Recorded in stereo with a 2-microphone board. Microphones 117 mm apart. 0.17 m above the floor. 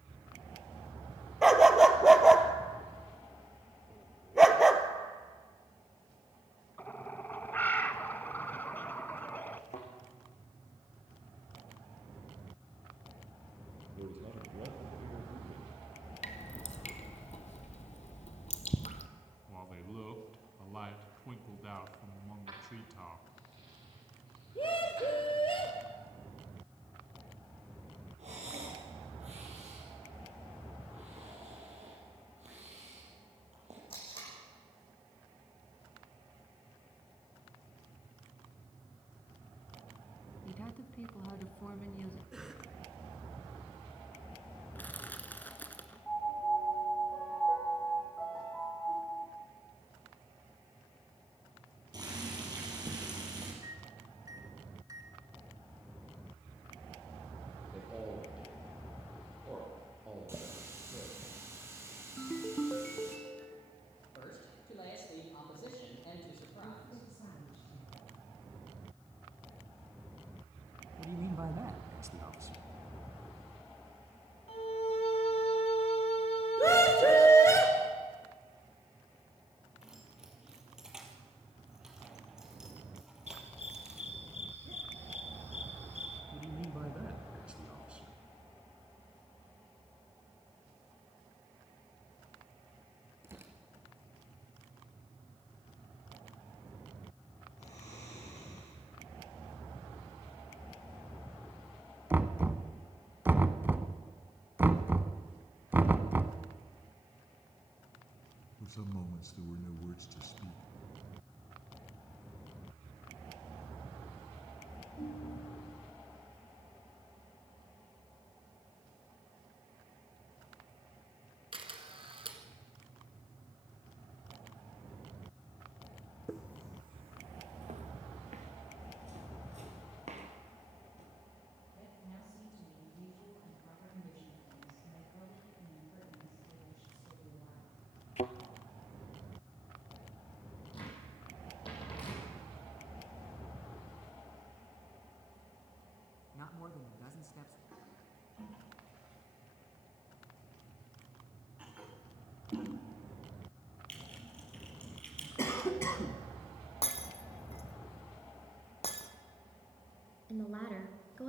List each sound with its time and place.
1.4 s a dog barking: 5° right (ahead or behind), 1.5 m
6.8 s a bird: 15° left (ahead or behind), 0.9 m
9.7 s a thud: 75° left (ahead or behind), 4 m
14.0 s a man speaking: 60° right (ahead or behind), 3.5 m
16.2 s dripping: 75° left (ahead or behind), 0.9 m
19.5 s a man speaking: centre (ahead or behind), 1.6 m
22.5 s keys jangling: 65° right (ahead or behind), 9 m
24.6 s a scream: 50° left (ahead or behind), 3 m
28.2 s breathing: 75° right (ahead or behind), 6 m
33.9 s tape being pulled: 50° left (ahead or behind), 8 m
40.5 s a woman speaking: 15° left (ahead or behind), 1.3 m
42.3 s a cough: 5° right (ahead or behind), 2.5 m
44.8 s crushing: 15° left (ahead or behind), 1.1 m
46.1 s a piano: 5° left (ahead or behind), 5 m
51.9 s boiling: 35° right (ahead or behind), 5 m
53.6 s a microwave: 30° right (ahead or behind), 1.8 m
57.7 s a man speaking: 10° right (ahead or behind), 6 m
60.3 s a running tap: 25° right (ahead or behind), 3 m
62.2 s a ringtone: 10° left (ahead or behind), 1.0 m
64.2 s a man speaking: 50° left (ahead or behind), 8 m
66.6 s a woman speaking: 55° left (ahead or behind), 8.5 m
71.0 s a man speaking: 25° right (ahead or behind), 1.2 m
74.5 s a violin: 60° left (ahead or behind), 1.3 m
76.6 s a scream: 25° left (ahead or behind), 2.5 m
79.8 s keys jangling: 5° right (ahead or behind), 3.5 m
83.3 s a dog barking: 70° right (ahead or behind), 1.5 m
86.3 s a man speaking: 10° right (ahead or behind), 2.5 m
93.2 s tearing paper: 20° right (ahead or behind), 2.5 m
97.6 s snoring: 75° left (ahead or behind), 6.5 m
102.1 s knocking: 20° right (ahead or behind), 0.9 m
108.6 s a man speaking: 30° left (ahead or behind), 1.2 m
115.0 s a ringtone: 85° left, 8 m
121.5 s a camera shutter: 50° right (ahead or behind), 2 m
126.3 s footsteps: 5° left (ahead or behind), 0.6 m; by 131.1 s 75° right (ahead or behind), 3.5 m
131.8 s a woman speaking: 30° left (ahead or behind), 7 m
138.2 s a thud: 75° left (ahead or behind), 0.7 m
140.7 s a cupboard door: 50° left (ahead or behind), 5.5 m
146.3 s a man speaking: 25° left (ahead or behind), 1.3 m
147.7 s a toilet flushing: 15° right (ahead or behind), 6 m
153.9 s typing on a keyboard: 10° left (ahead or behind), 4 m
155.4 s a cough: 25° left (ahead or behind), 1.1 m
156.8 s breaking glass: 60° left (ahead or behind), 1.3 m
160.3 s a woman speaking: 15° left (ahead or behind), 2.5 m